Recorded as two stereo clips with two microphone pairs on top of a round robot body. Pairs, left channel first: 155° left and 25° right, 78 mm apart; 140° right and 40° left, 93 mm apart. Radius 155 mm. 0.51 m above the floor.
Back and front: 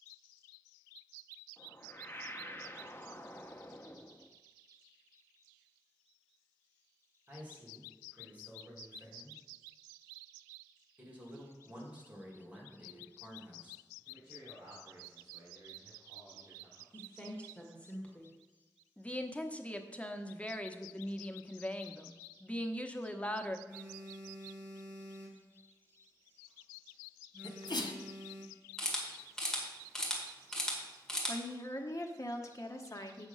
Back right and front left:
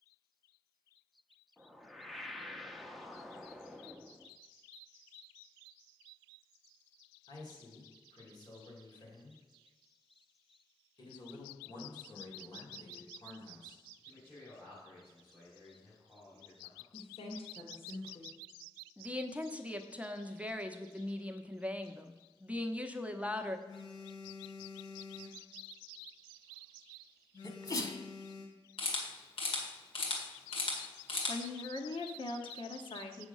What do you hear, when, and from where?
1.6 s a whoosh: 120° left, 1.0 m
7.3 s a man speaking: 90° right, 3 m
11.0 s a man speaking: 95° right, 3 m
14.0 s a man speaking: 70° right, 4 m
16.9 s a woman speaking: 130° right, 1.8 m
19.0 s a woman speaking: 90° left, 1.0 m
23.7 s a phone buzzing: 90° right, 4.5 m
27.4 s a sneeze: 175° left, 1.7 m
28.8 s a camera shutter: 120° right, 1.9 m
31.3 s a woman speaking: 160° right, 1.3 m